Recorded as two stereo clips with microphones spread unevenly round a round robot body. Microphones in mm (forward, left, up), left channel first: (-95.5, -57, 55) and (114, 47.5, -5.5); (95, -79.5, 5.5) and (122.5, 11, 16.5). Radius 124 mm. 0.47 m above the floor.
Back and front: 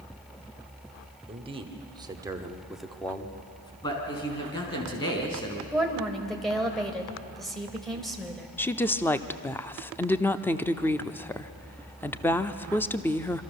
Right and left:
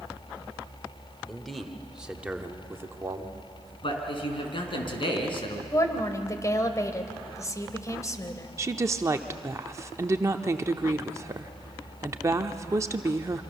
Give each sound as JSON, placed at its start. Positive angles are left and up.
{"t": 1.3, "sound": "a man speaking", "azimuth_deg": -25, "distance_m": 2.0}
{"t": 3.8, "sound": "a man speaking", "azimuth_deg": -80, "distance_m": 5.0}
{"t": 5.7, "sound": "a woman speaking", "azimuth_deg": -55, "distance_m": 2.5}
{"t": 8.6, "sound": "a woman speaking", "azimuth_deg": 105, "distance_m": 0.7}